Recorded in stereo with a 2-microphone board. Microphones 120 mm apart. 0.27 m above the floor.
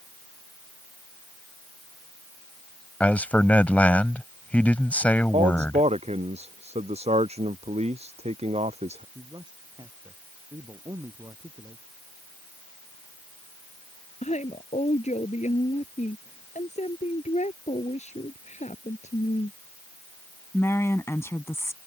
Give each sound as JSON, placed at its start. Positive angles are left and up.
{"t": 3.0, "sound": "a man speaking", "side_deg": 15}
{"t": 5.3, "sound": "a man speaking", "side_deg": -60}
{"t": 9.2, "sound": "a man speaking", "side_deg": -35}
{"t": 14.2, "sound": "a woman speaking", "side_deg": 70}
{"t": 20.5, "sound": "a woman speaking", "side_deg": 20}